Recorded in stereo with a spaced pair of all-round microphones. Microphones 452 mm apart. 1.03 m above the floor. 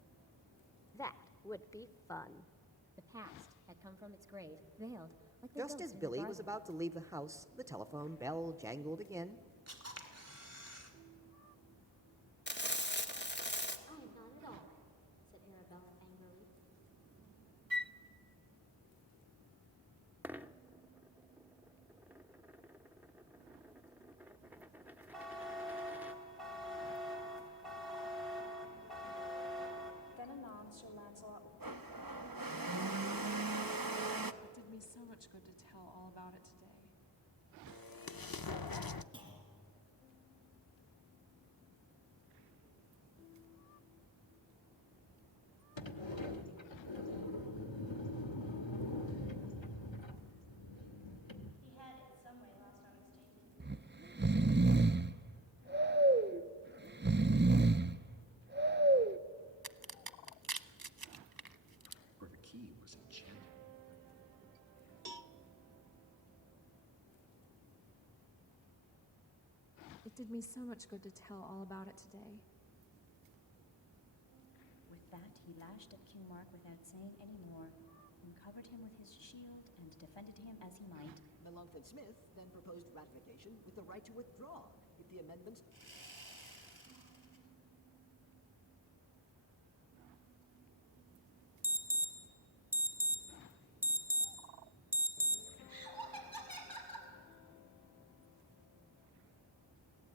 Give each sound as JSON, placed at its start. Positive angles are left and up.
{"t": 0.9, "sound": "a woman speaking", "side_deg": 5, "distance_m": 0.6}
{"t": 3.0, "sound": "a woman speaking", "side_deg": -5, "distance_m": 1.4}
{"t": 5.6, "sound": "a man speaking", "side_deg": -5, "distance_m": 0.7}
{"t": 9.7, "sound": "a camera shutter", "side_deg": -35, "distance_m": 2.5}
{"t": 12.5, "sound": "frying", "side_deg": 25, "distance_m": 1.7}
{"t": 13.9, "sound": "a woman speaking", "side_deg": 10, "distance_m": 2.5}
{"t": 17.7, "sound": "a flute", "side_deg": -50, "distance_m": 0.7}
{"t": 20.2, "sound": "a dropped coin", "side_deg": -5, "distance_m": 0.6}
{"t": 25.1, "sound": "a buzzer", "side_deg": 0, "distance_m": 5.0}
{"t": 30.2, "sound": "a woman speaking", "side_deg": 75, "distance_m": 3.0}
{"t": 31.6, "sound": "a blender", "side_deg": -50, "distance_m": 1.0}
{"t": 34.4, "sound": "a woman speaking", "side_deg": 65, "distance_m": 1.8}
{"t": 37.7, "sound": "an explosion", "side_deg": 50, "distance_m": 0.7}
{"t": 39.1, "sound": "a clunk", "side_deg": -10, "distance_m": 4.0}
{"t": 45.8, "sound": "a sliding door", "side_deg": 75, "distance_m": 1.6}
{"t": 51.6, "sound": "a woman speaking", "side_deg": 70, "distance_m": 8.5}
{"t": 53.6, "sound": "snoring", "side_deg": -25, "distance_m": 0.5}
{"t": 59.6, "sound": "a crack", "side_deg": -50, "distance_m": 0.9}
{"t": 62.2, "sound": "a man speaking", "side_deg": -30, "distance_m": 2.5}
{"t": 65.0, "sound": "a cowbell", "side_deg": -60, "distance_m": 0.8}
{"t": 70.0, "sound": "a woman speaking", "side_deg": 5, "distance_m": 1.2}
{"t": 74.9, "sound": "a woman speaking", "side_deg": 70, "distance_m": 1.6}
{"t": 81.4, "sound": "a man speaking", "side_deg": 45, "distance_m": 1.4}
{"t": 85.7, "sound": "sawing", "side_deg": -85, "distance_m": 3.5}
{"t": 91.6, "sound": "an alarm", "side_deg": -5, "distance_m": 2.0}
{"t": 95.7, "sound": "laughter", "side_deg": -50, "distance_m": 6.5}